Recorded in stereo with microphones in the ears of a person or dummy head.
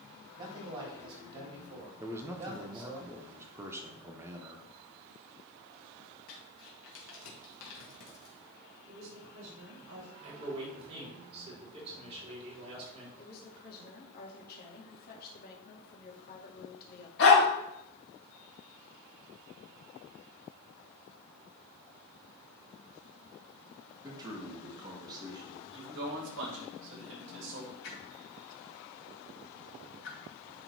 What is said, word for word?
Nothing like this we've done before. There was nothing, nothing remarkable in his person or manner. He was the prisoner, Arthur. Emperor Wayne, said the Vixenish lady last winter. It was the prisoner, Arthur Channing, who fetched the banknote from your private room to the other. Interesting conversation. You can go on sponging, said the hypnotist.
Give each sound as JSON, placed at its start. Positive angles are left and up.
{"t": 0.4, "sound": "a man speaking", "side_deg": -25, "distance_m": 3.5}
{"t": 2.0, "sound": "a man speaking", "side_deg": -15, "distance_m": 1.3}
{"t": 6.3, "sound": "crumpling", "side_deg": 75, "distance_m": 2.0}
{"t": 8.9, "sound": "a woman speaking", "side_deg": -75, "distance_m": 4.5}
{"t": 10.2, "sound": "a man speaking", "side_deg": -30, "distance_m": 3.5}
{"t": 13.2, "sound": "a woman speaking", "side_deg": 50, "distance_m": 2.0}
{"t": 17.2, "sound": "a dog barking", "side_deg": 70, "distance_m": 4.0}
{"t": 24.0, "sound": "a man speaking", "side_deg": -25, "distance_m": 2.5}
{"t": 25.7, "sound": "a man speaking", "side_deg": -70, "distance_m": 4.5}
{"t": 27.8, "sound": "a whoosh", "side_deg": 65, "distance_m": 3.5}